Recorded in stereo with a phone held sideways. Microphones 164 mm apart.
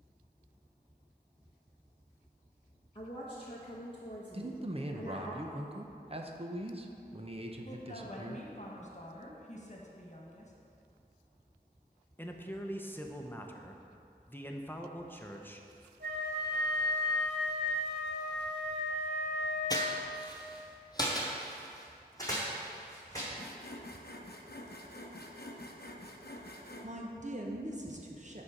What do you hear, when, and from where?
3.0 s a woman speaking: 30° left (ahead or behind), 1.0 m
4.3 s a man speaking: 35° right (ahead or behind), 0.6 m
7.7 s a woman speaking: 45° left (ahead or behind), 1.3 m
12.2 s a man speaking: 10° left (ahead or behind), 0.7 m
16.0 s a flute: 75° right (ahead or behind), 2.5 m
19.7 s footsteps: 20° left (ahead or behind), 1.1 m
23.4 s sawing: 65° left (ahead or behind), 0.7 m
26.8 s a woman speaking: 45° right (ahead or behind), 0.8 m